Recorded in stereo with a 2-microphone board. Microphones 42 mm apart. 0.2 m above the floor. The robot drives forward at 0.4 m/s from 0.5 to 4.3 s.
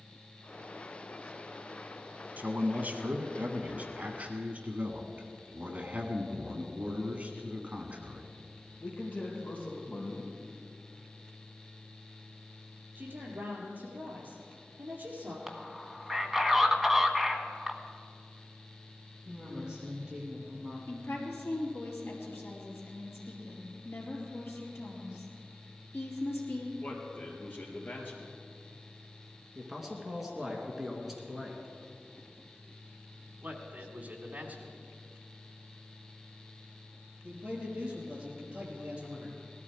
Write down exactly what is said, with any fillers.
So unless further evidence actually is developed, or the heaven-born orders to the contrary, we contend for some of my own. She turned round in surprise, and then she saw... Make sure to punch, murmured some indignant remark. In practicing voice exercises and in speaking, never force your tones. These must be... What, then, was in the basket? The Apostle Paul's life would be almost blank. What, then, was in the basket? He played the deuce with us in Kentucky last winter.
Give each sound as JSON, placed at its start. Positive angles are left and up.
{"t": 2.4, "sound": "a man speaking", "side_deg": -40, "distance_m": 1.2}
{"t": 8.8, "sound": "a man speaking", "side_deg": 45, "distance_m": 4.5}
{"t": 12.9, "sound": "a woman speaking", "side_deg": -40, "distance_m": 4.5}
{"t": 15.5, "sound": "a man speaking", "side_deg": 0, "distance_m": 1.4}
{"t": 19.2, "sound": "a woman speaking", "side_deg": -15, "distance_m": 6.5}
{"t": 20.9, "sound": "a woman speaking", "side_deg": 65, "distance_m": 4.0}
{"t": 26.8, "sound": "a man speaking", "side_deg": 45, "distance_m": 3.5}
{"t": 29.6, "sound": "a man speaking", "side_deg": 0, "distance_m": 2.5}
{"t": 33.4, "sound": "a man speaking", "side_deg": -35, "distance_m": 1.6}
{"t": 37.2, "sound": "a man speaking", "side_deg": -20, "distance_m": 4.5}